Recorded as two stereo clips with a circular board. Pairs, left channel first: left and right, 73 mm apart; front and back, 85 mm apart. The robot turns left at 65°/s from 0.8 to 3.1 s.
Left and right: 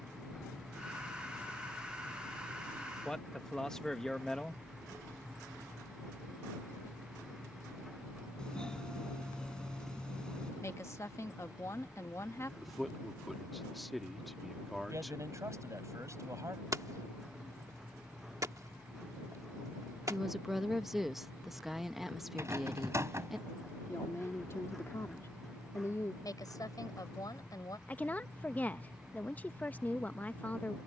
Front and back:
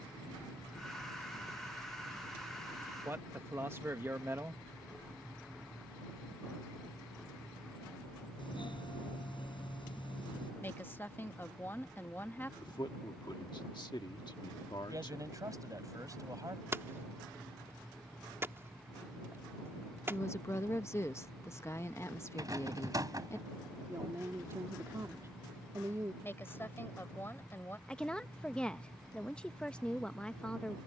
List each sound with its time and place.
3.0 s a man speaking: 170° left; by 4.6 s 165° left
8.4 s a doorbell: 10° left
10.6 s a woman speaking: 55° left
12.6 s a man speaking: straight ahead
14.9 s a man speaking: 135° right
16.7 s hammering: 120° right
20.1 s a woman speaking: 10° right
22.4 s a rattle: 135° right
23.9 s a woman speaking: 130° left
26.2 s a woman speaking: 60° left
27.9 s a woman speaking: 65° left